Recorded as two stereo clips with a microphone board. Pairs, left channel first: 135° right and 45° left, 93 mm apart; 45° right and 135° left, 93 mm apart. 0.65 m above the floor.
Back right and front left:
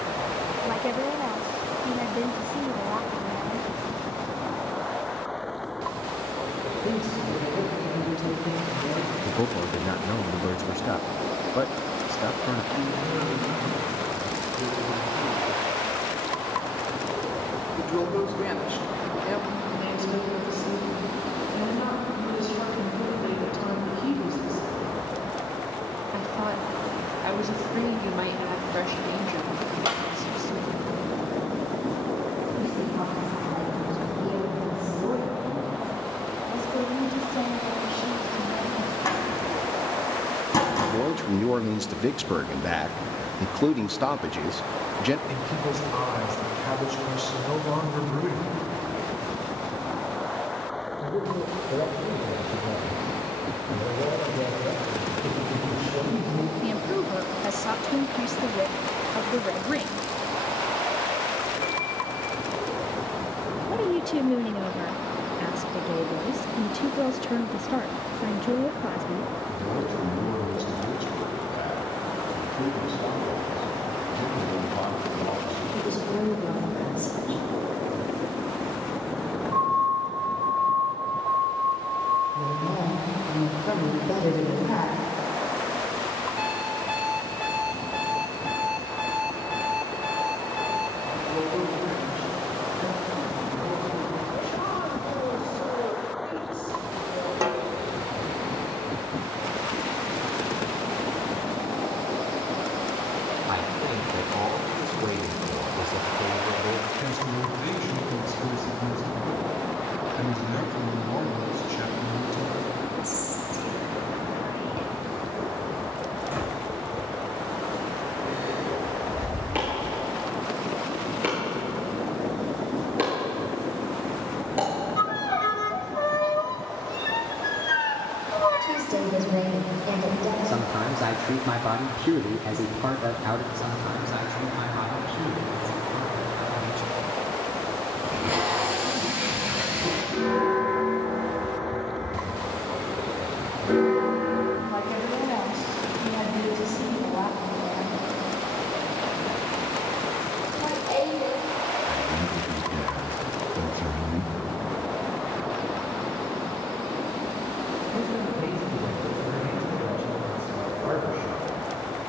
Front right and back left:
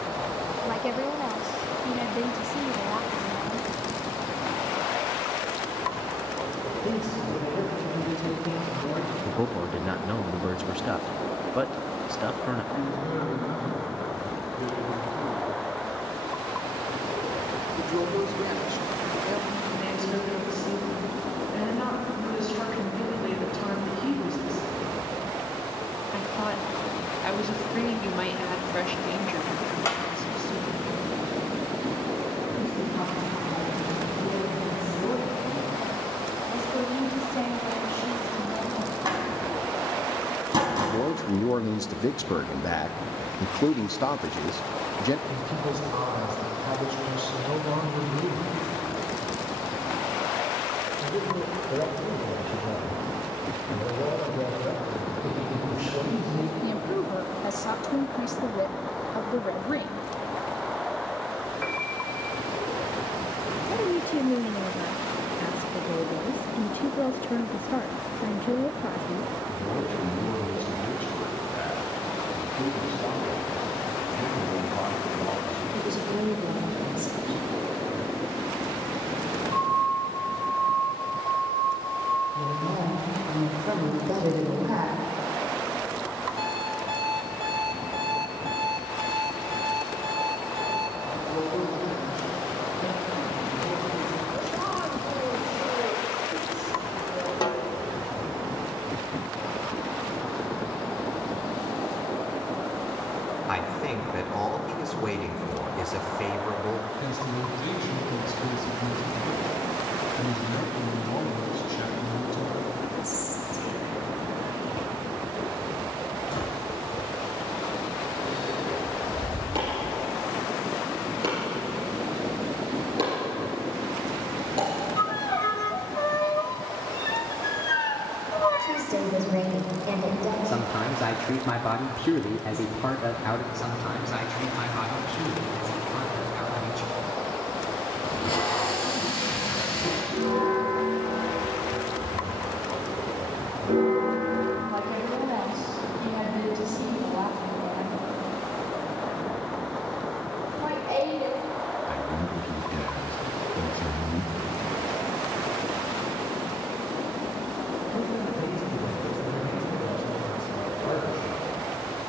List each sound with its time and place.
0.6 s a woman speaking: 70° left, 0.5 m
6.7 s a man speaking: 95° right, 6 m
9.2 s a man speaking: 150° right, 0.6 m
12.7 s a man speaking: 10° right, 8 m
17.8 s a woman speaking: 155° left, 1.5 m
19.7 s a woman speaking: 125° right, 4.5 m
26.1 s a woman speaking: 30° left, 1.2 m
29.9 s a clap: 10° left, 2.5 m
32.5 s a woman speaking: 5° left, 5.5 m
36.5 s a woman speaking: 105° right, 4 m
39.0 s a door slam: 175° left, 3.5 m
40.8 s a man speaking: 40° right, 0.6 m
45.3 s a man speaking: 135° left, 2.5 m
51.0 s a man speaking: 100° right, 2.5 m
55.2 s a man speaking: 80° left, 3.5 m
56.6 s a woman speaking: 55° right, 0.7 m
61.6 s a piano: 125° right, 1.3 m
63.7 s a woman speaking: 55° right, 0.5 m
69.5 s a man speaking: 115° right, 4 m
75.7 s a woman speaking: 150° left, 2.5 m
79.5 s a siren: 95° left, 9 m; by 82.2 s 85° left, 6.5 m
82.3 s a woman speaking: 175° left, 3 m
86.4 s an alarm clock: 120° left, 2.0 m
91.1 s a woman speaking: 25° right, 7.5 m
94.3 s a woman speaking: 145° right, 3 m
97.4 s a snare drum: 10° right, 0.8 m
103.5 s a man speaking: 50° left, 2 m
107.0 s a man speaking: 80° right, 4 m
113.0 s whispering: 90° left, 4 m
116.3 s breathing: 25° right, 1.9 m
119.5 s chopping: 115° left, 7.5 m
125.0 s a violin: 90° right, 0.8 m
128.6 s a woman speaking: 80° left, 3.5 m
130.4 s a man speaking: 15° left, 1.0 m
133.5 s a man speaking: 40° left, 5 m
138.0 s tape being pulled: 25° right, 6 m
140.1 s a bell: 130° left, 3 m
144.7 s a woman speaking: 175° left, 4 m
150.4 s laughter: 170° right, 1.7 m
151.9 s a man speaking: 5° left, 1.3 m
157.9 s a man speaking: 20° right, 6.5 m